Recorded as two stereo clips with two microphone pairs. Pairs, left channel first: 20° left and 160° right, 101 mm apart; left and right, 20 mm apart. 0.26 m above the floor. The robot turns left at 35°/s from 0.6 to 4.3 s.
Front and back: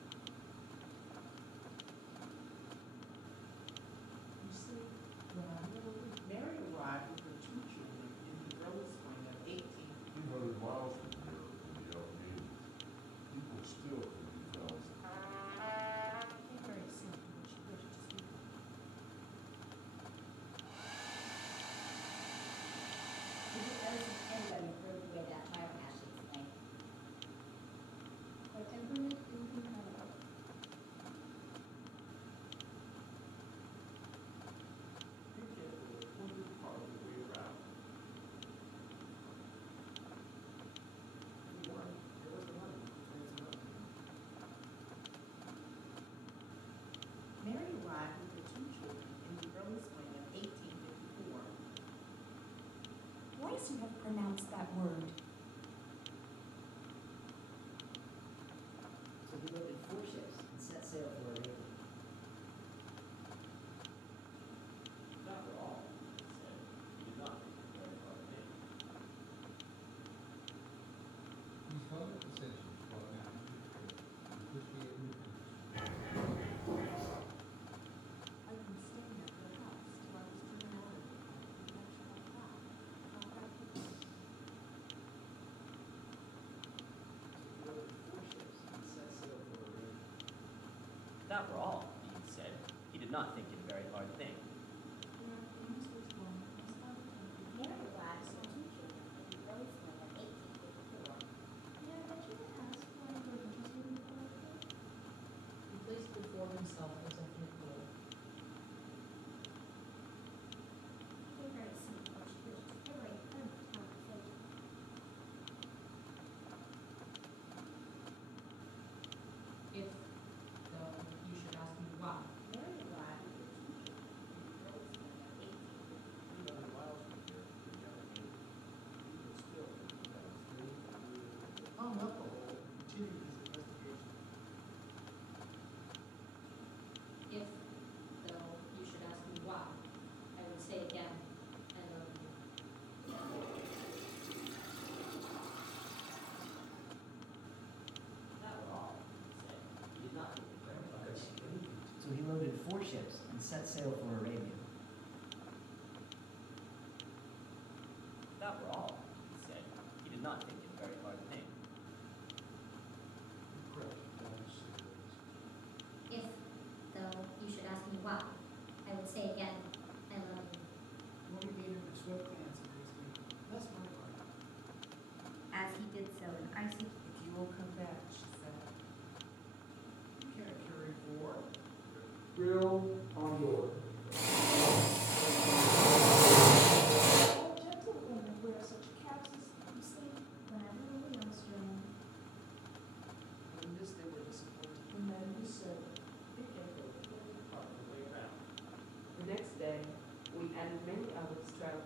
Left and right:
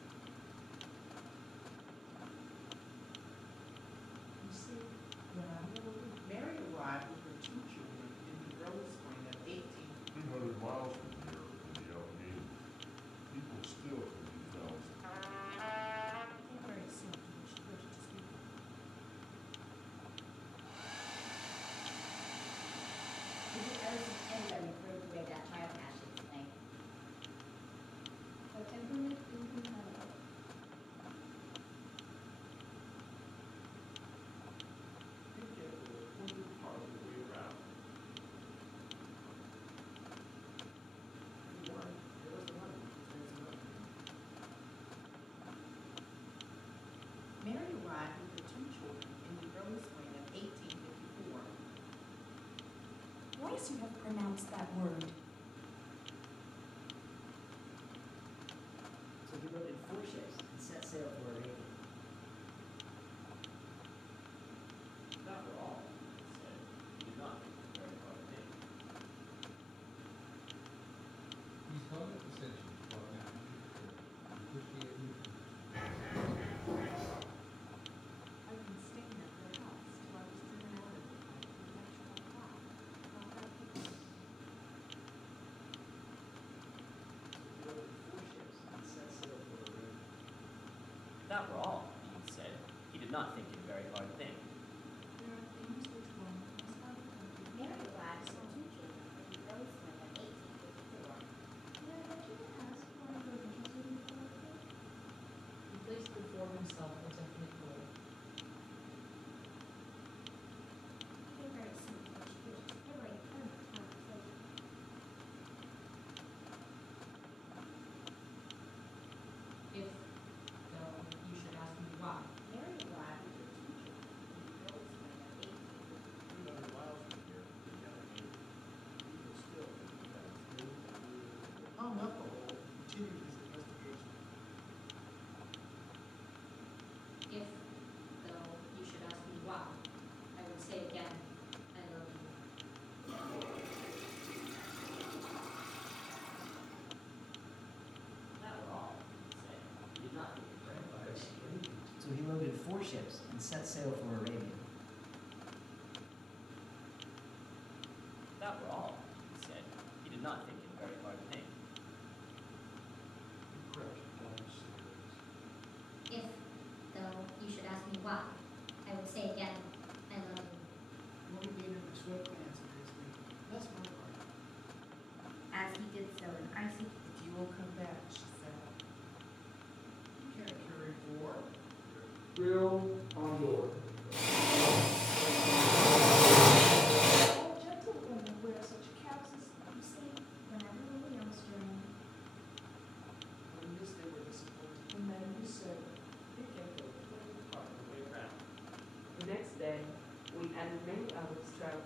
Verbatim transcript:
You see, when Mary arrived with her two children in the early spring of eighteen hundred miles from here in the Alleghenies, people still can be found. It came very soon to which she wished to speak. I was intended on improved the way that child passion tonight. Her temperament is incredible. Be careful, pull the car the way around. You won. There was the money. There's the money. Mary arrived with her two children in the early spring of eighteen fifty-four. Twice you have pronounced that word. So we loaded four ships and set sail for Arabia. Not for all, he said. He did not make a very hard thing. These common possessions brought out I can stand at their house till I was driven out of it by the conventional cloud. That were all, Dean said. He did not think it a very hard thing. There are things which one must have. Mary arrived with two children at the early spring of eighteen fifty-four. May I let you ask why your interest in the poetry? He placed before himself a definite goal. He came very soon to which he wished to separate permanent conversation. If, though, you should ask me why. Mary arrived with her two children in the early spring of eighteen fifty-four. three hundred miles from here, in the Alleghenies, people still think that it's new and new. Tom Ethel continued his investigation. If, though, you should ask me why, I would say again, I love you. That were all. He did not think it very hard. So he loaded four ships and set sail for Arabia. That were all, he said. He did not think it a very hard thing. He crept down the stairs. If, though, you should ask me why, I would say again, I love you. Lori gave him a swift glance and basically, that's my part. As he did so, an icy, if you will come back, she said. Can't carry four. Grill on board. All gentlewomen wear such caps as you see when everyone else joined. On this they were disappointed. The men who said, "Be careful, the way around." The next day, we and many others traveled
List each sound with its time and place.
4.4 s a woman speaking: 25° right, 1.9 m
6.2 s a woman speaking: 25° left, 3.5 m
10.1 s a man speaking: 160° right, 1.2 m
15.0 s a trumpet: 165° right, 0.9 m
16.4 s a woman speaking: 45° right, 1.1 m
20.6 s a hair dryer: 75° right, 0.8 m
23.5 s a woman speaking: 55° left, 3.5 m
28.5 s a woman speaking: 135° left, 1.6 m
35.4 s a man speaking: 75° left, 1.8 m
41.4 s a man speaking: 55° left, 1.8 m
47.4 s a woman speaking: straight behind, 1.4 m
53.4 s a woman speaking: 35° left, 1.0 m
59.3 s a man speaking: 10° left, 3 m
65.2 s a man speaking: 5° left, 3 m
71.7 s a man speaking: 30° right, 1.2 m
75.7 s a bird: 20° left, 3 m
78.5 s a woman speaking: 45° left, 1.4 m
83.8 s a snare drum: 10° right, 4 m
87.4 s a man speaking: 20° left, 3 m
91.2 s a man speaking: 130° left, 1.0 m
95.2 s a woman speaking: 20° right, 1.8 m
97.5 s a woman speaking: 15° right, 4 m
101.8 s a woman speaking: 115° left, 2 m
105.7 s a woman speaking: 60° left, 3.5 m
111.3 s a woman speaking: 95° left, 2 m
112.9 s a woman speaking: 120° left, 2 m
119.7 s a woman speaking: 105° left, 2.5 m
122.5 s a woman speaking: 20° left, 3 m
126.3 s a man speaking: 45° left, 1.1 m
131.8 s a man speaking: 165° left, 1.3 m
137.3 s a woman speaking: 25° left, 4 m
143.0 s a toilet flushing: 10° left, 1.2 m
148.3 s a man speaking: 5° left, 3 m
150.6 s a man speaking: 95° left, 3.5 m
152.0 s a man speaking: 100° right, 1.2 m
158.3 s a man speaking: 30° left, 0.9 m
163.5 s a man speaking: 45° left, 2 m
166.1 s a woman speaking: 90° left, 3 m
171.3 s a man speaking: 95° left, 1.9 m
175.5 s a woman speaking: 105° left, 1.9 m
177.0 s a woman speaking: 20° right, 1.2 m
180.2 s a man speaking: 80° left, 3 m
182.4 s a drill: 80° left, 2.5 m
187.3 s a woman speaking: 45° left, 2 m
189.7 s a woman speaking: 70° left, 2.5 m
193.5 s a man speaking: 115° left, 1.6 m
194.9 s a woman speaking: 35° left, 1.9 m
196.4 s a man speaking: 5° left, 3 m
199.1 s a woman speaking: 50° left, 3.5 m